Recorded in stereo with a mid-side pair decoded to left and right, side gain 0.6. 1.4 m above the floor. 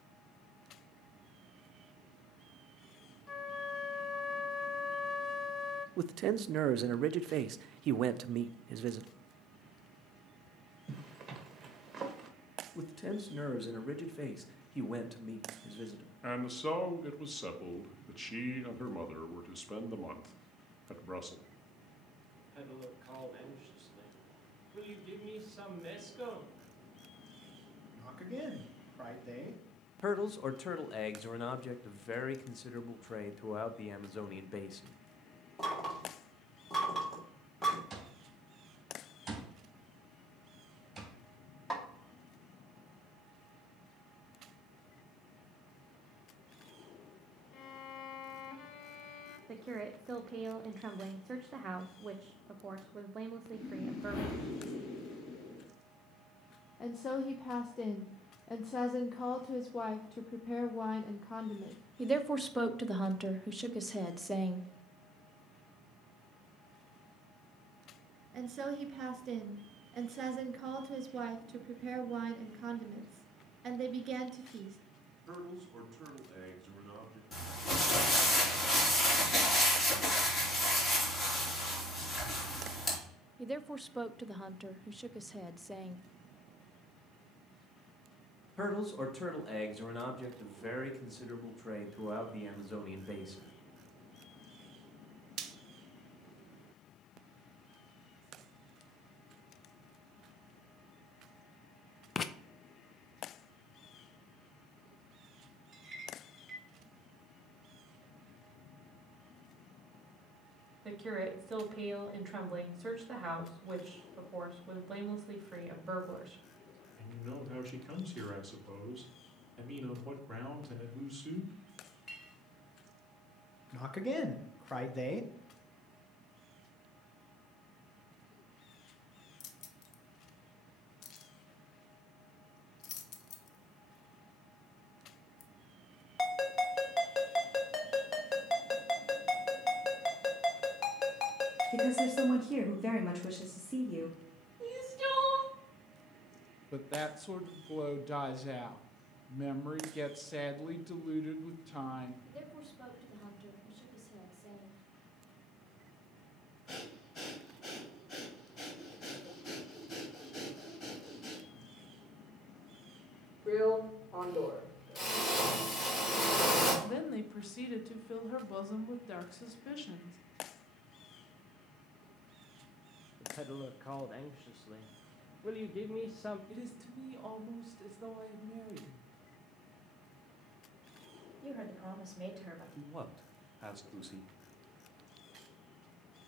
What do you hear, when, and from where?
3.3 s a flute: 25° left, 0.6 m
6.0 s a man speaking: 60° right, 0.5 m
10.9 s a zipper: 30° right, 1.5 m
12.8 s a man speaking: 5° left, 1.4 m
16.2 s a man speaking: 10° left, 1.4 m
22.4 s a man speaking: 25° right, 3 m
27.9 s a man speaking: 10° left, 2.5 m
30.0 s a man speaking: 45° left, 0.7 m
35.6 s knocking: 15° left, 3 m
37.9 s an alarm clock: 25° right, 3.5 m
41.7 s a snare drum: 5° left, 2.5 m
47.5 s a violin: 55° left, 1.0 m
49.5 s a woman speaking: 35° right, 0.8 m
53.5 s a whoosh: 55° left, 2.5 m
56.8 s a woman speaking: 35° left, 0.7 m
62.0 s a woman speaking: straight ahead, 1.0 m
68.3 s a woman speaking: 45° right, 2.0 m
75.3 s a man speaking: 35° right, 3 m
77.3 s crumpling: 25° left, 3.5 m
83.4 s a woman speaking: straight ahead, 0.6 m
88.6 s a man speaking: 10° left, 1.7 m
95.4 s frying: 50° right, 0.9 m
102.2 s writing: 35° left, 0.5 m
105.7 s a clink: 25° right, 2 m
110.8 s a woman speaking: 20° right, 3 m
117.0 s a man speaking: straight ahead, 3 m
122.1 s a clink: 30° left, 3 m
123.7 s a man speaking: 20° left, 1.3 m
129.4 s keys jangling: 60° left, 0.9 m
136.2 s a ringtone: 30° left, 1.4 m
141.7 s a woman speaking: 5° left, 1.5 m
144.6 s crying: 35° right, 3.5 m
146.7 s a woman speaking: 10° left, 1.3 m
152.2 s a woman speaking: 10° right, 2.5 m
156.7 s breathing: 35° left, 3.5 m
163.5 s a drill: 25° left, 3.5 m
166.8 s a woman speaking: 55° left, 1.2 m
173.2 s a man speaking: 15° left, 0.6 m
176.5 s a woman speaking: 15° right, 1.2 m
181.4 s a woman speaking: 10° left, 4 m
182.8 s a man speaking: 5° right, 1.0 m